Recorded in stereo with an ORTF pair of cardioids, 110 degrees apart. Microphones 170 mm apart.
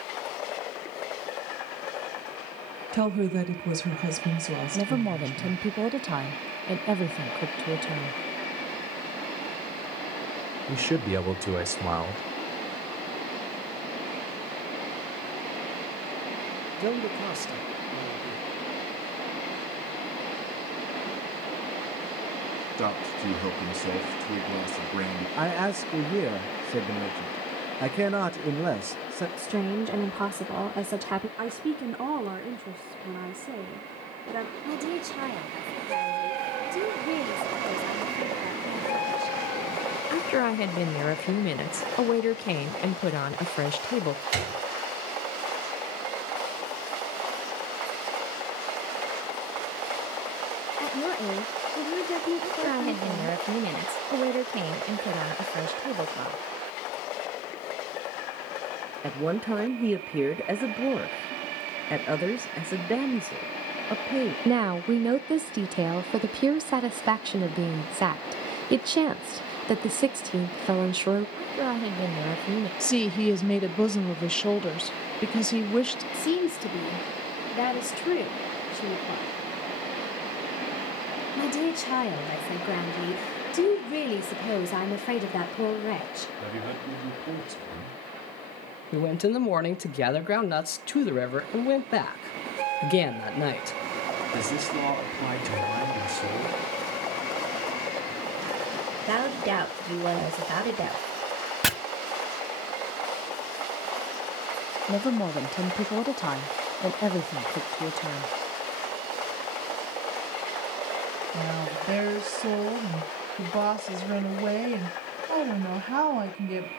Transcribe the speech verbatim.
Tell her that it was her husband's last. Never more than ten people at a time, and everything cooked to a turn. We should be able to, I smiled. Del Costa. Stopped to help himself to a glass of brandy. I ask a year, said the merchant. I cannot unless such strange and impossible as such happy. I speak in all our interests when I say that my dear child, do you really suppose I would think that? After I had been there a few minutes, a waiter came and put on a fresh table. At your age, After I had been there a few minutes, a waiter came and put on a fresh tablecloth. At one time he appeared as a dwarf, at others as a damsel, a page. Now we note this detail for the pure satisfaction of being exact. It chanced that the sixteenth fell on Shrew. After I had been there a few minutes. See, he has made a bosom of his shoulders, because he wished... Seems to be. That is true, she replied. My dear child, I said grandly, do you really suppose I am afraid of that poor wretch? Have you had any reports of him? We went in the morning to gather ground nuts to the river and went back. Again that night. Does this law apply to mind and soul? Without a doubt, he was, without a doubt. Never more than ten people at a time, and everything cooked to a turn. Now the bear's sold, and the boss has run away, and I don't know how I can get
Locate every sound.
2.9 s a woman speaking: 55° right, 1.6 m
4.7 s a woman speaking: 25° right, 0.5 m
10.7 s a man speaking: 15° right, 1.0 m
16.8 s a man speaking: 60° right, 1.3 m
22.8 s a man speaking: 55° right, 1.8 m
25.4 s a man speaking: 15° right, 0.6 m
29.4 s a woman speaking: 15° right, 0.8 m
31.4 s a woman speaking: 30° right, 0.9 m
34.6 s a woman speaking: 65° right, 1.3 m
40.1 s a woman speaking: 60° left, 0.6 m
44.3 s a gunshot: 65° right, 2 m
50.8 s a woman speaking: 20° left, 0.5 m
52.4 s a woman speaking: 50° right, 0.8 m
59.0 s a woman speaking: 10° right, 0.6 m
64.5 s a woman speaking: 25° right, 0.8 m
71.4 s a woman speaking: 25° right, 0.7 m
72.8 s a woman speaking: 5° left, 0.5 m
76.1 s a woman speaking: 50° left, 1.3 m
81.4 s a woman speaking: 50° left, 1.3 m
86.4 s a man speaking: 65° right, 2.0 m
88.9 s a man speaking: 60° left, 0.8 m
94.3 s a man speaking: 70° right, 2.5 m
99.1 s a woman speaking: 65° right, 1.8 m
101.6 s chopping: straight ahead, 1.2 m
104.9 s a woman speaking: 20° left, 0.8 m
111.3 s a woman speaking: 65° right, 2 m